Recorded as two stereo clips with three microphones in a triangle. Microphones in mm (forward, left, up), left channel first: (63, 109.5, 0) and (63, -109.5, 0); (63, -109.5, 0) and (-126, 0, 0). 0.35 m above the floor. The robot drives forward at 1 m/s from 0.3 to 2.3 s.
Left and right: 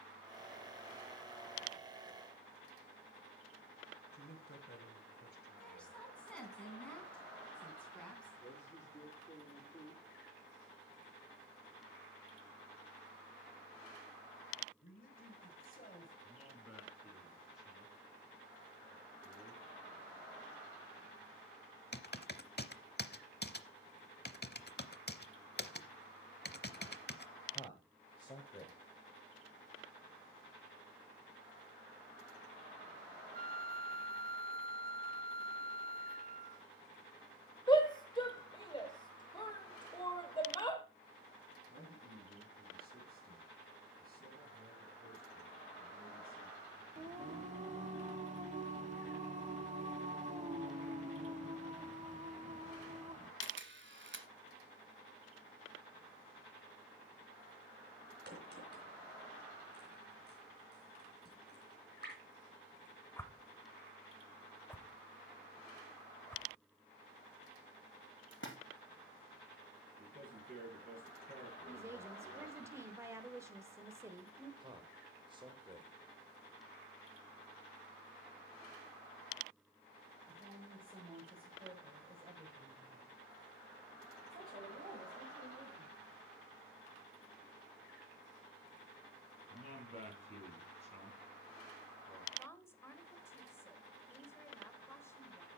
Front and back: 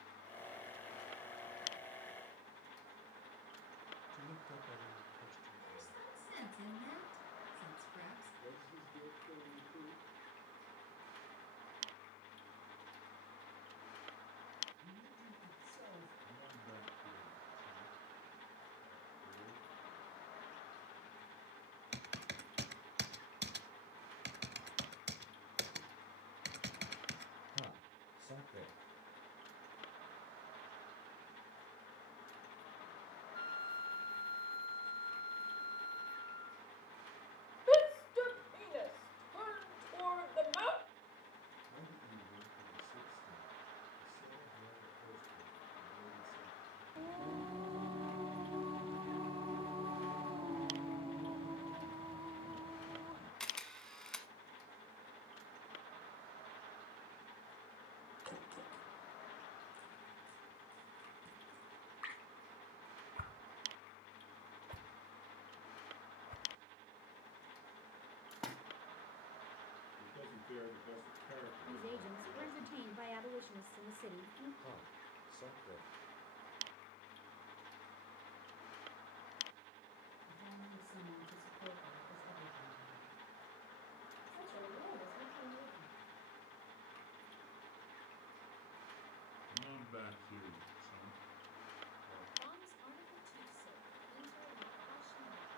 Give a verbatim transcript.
You looked up at your question. There's some sense in that, said Scraps. What's his gift for you, too? Religion itself won that period, Really? Ah, sacre. Mister Penis, turn toward the mountain. When did you went to the sixth time? The sailor had a poster and said, These agents were entertained by abolitionists in the city. Ah, sacre. Having someone to support her is everything. Such a role is actually working. Come back here, son. Bombs Article two, sir. Please write about caution.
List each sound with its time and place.
4.1 s a man speaking: 60° left, 1.9 m
5.6 s a woman speaking: 175° left, 3 m
8.4 s a man speaking: 10° left, 5 m
14.8 s a man speaking: 125° left, 1.6 m
16.2 s a man speaking: 5° right, 3.5 m
21.9 s typing on a keyboard: 120° left, 0.6 m
27.5 s a man speaking: 155° left, 1.5 m
33.3 s a flute: 85° right, 0.7 m
37.7 s a shout: 55° left, 1.2 m
41.7 s a man speaking: 45° right, 4 m
47.0 s singing: 145° right, 0.8 m
53.4 s a camera shutter: 115° right, 1.0 m
58.3 s a crack: 125° right, 3.5 m
63.2 s a whoosh: 160° left, 0.9 m
68.3 s a splash: 60° left, 2 m
70.0 s a man speaking: 40° right, 5 m
71.7 s a woman speaking: 145° right, 1.0 m
74.6 s a man speaking: 65° right, 1.4 m
80.3 s a woman speaking: 30° right, 7 m
84.3 s a woman speaking: 40° right, 6 m
89.5 s a man speaking: 30° right, 3 m
92.4 s a woman speaking: 15° left, 1.3 m